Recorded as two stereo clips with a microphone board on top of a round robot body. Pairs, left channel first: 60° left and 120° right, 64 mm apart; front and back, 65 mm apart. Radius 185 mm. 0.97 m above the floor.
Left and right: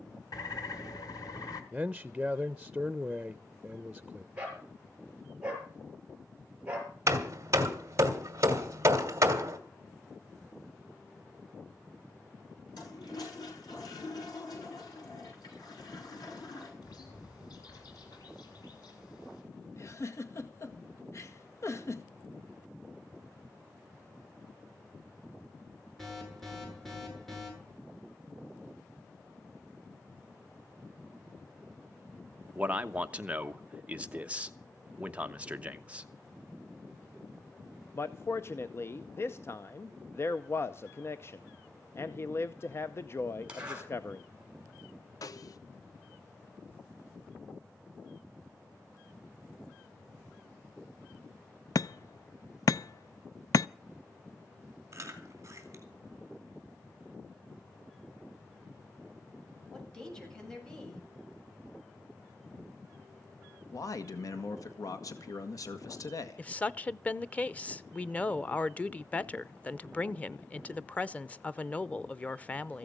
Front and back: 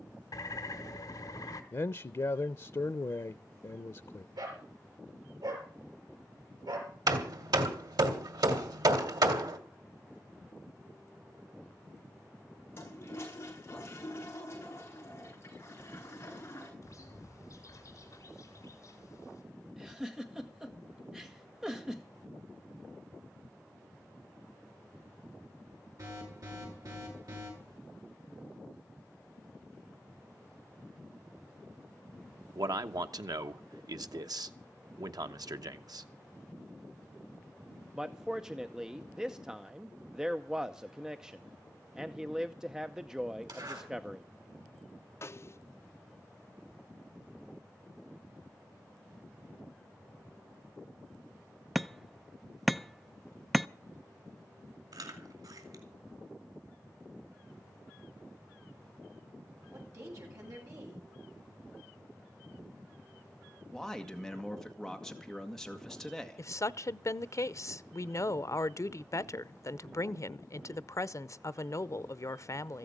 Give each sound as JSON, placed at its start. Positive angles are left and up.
{"t": 0.3, "sound": "a bird", "azimuth_deg": 25, "distance_m": 1.1}
{"t": 1.7, "sound": "a man speaking", "azimuth_deg": -35, "distance_m": 0.5}
{"t": 4.4, "sound": "a dog barking", "azimuth_deg": 170, "distance_m": 5.5}
{"t": 7.1, "sound": "hammering", "azimuth_deg": -165, "distance_m": 1.9}
{"t": 12.7, "sound": "a toilet flushing", "azimuth_deg": 55, "distance_m": 9.0}
{"t": 16.8, "sound": "a bird", "azimuth_deg": 40, "distance_m": 1.7}
{"t": 19.8, "sound": "a giggle", "azimuth_deg": 100, "distance_m": 2.0}
{"t": 26.0, "sound": "an alarm", "azimuth_deg": 145, "distance_m": 10.0}
{"t": 32.5, "sound": "a man speaking", "azimuth_deg": 170, "distance_m": 1.2}
{"t": 38.0, "sound": "a man speaking", "azimuth_deg": 100, "distance_m": 0.9}
{"t": 43.5, "sound": "a zipper", "azimuth_deg": 165, "distance_m": 6.5}
{"t": 45.2, "sound": "a snare drum", "azimuth_deg": 45, "distance_m": 1.0}
{"t": 51.8, "sound": "hammering", "azimuth_deg": 90, "distance_m": 0.5}
{"t": 54.9, "sound": "chewing", "azimuth_deg": -165, "distance_m": 3.5}
{"t": 59.7, "sound": "a woman speaking", "azimuth_deg": 140, "distance_m": 7.5}
{"t": 63.7, "sound": "a man speaking", "azimuth_deg": 85, "distance_m": 1.8}
{"t": 66.4, "sound": "a woman speaking", "azimuth_deg": 0, "distance_m": 0.9}